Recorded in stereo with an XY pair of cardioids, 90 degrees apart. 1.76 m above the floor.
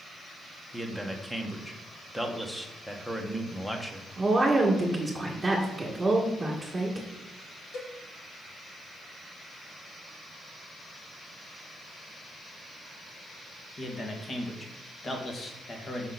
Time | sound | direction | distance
0.7 | a man speaking | 10° left | 1.3 m
4.2 | a woman speaking | 25° right | 2.0 m
7.7 | a cowbell | 70° left | 3.5 m
13.8 | a man speaking | 40° left | 1.8 m